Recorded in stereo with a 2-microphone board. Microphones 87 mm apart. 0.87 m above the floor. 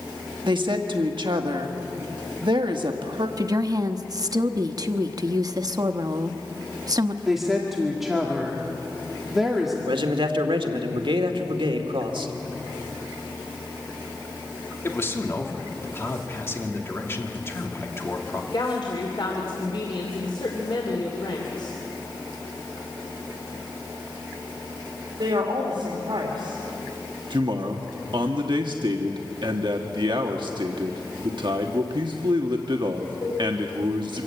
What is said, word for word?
They said to each other, "There is a purpose." Could your hands still be too weak to use this sword, Raoul? Someone. They said to each other, "There is." Regiment after regiment and brigade after brigade crossed. It was soon over. The cloud passing in the direction of the turnpike toward Prague. Gallantry found its convenience in a certain medley of ranks. They are all the same price. Tomorrow, on the day stated, and at the hour stated, the tide will peacefully lift it off, and it will resume.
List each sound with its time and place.
0.4 s a woman speaking: 65° right (ahead or behind), 1.6 m
3.4 s a woman speaking: 45° right (ahead or behind), 1.0 m
7.2 s a woman speaking: centre (ahead or behind), 1.9 m
9.8 s a man speaking: 70° right (ahead or behind), 2.0 m
14.8 s a man speaking: 30° left (ahead or behind), 2.5 m
18.5 s a woman speaking: 65° left (ahead or behind), 3 m
25.2 s a woman speaking: 60° right (ahead or behind), 3 m
27.3 s a man speaking: 60° right (ahead or behind), 1.2 m
33.2 s a cowbell: 55° left (ahead or behind), 6.5 m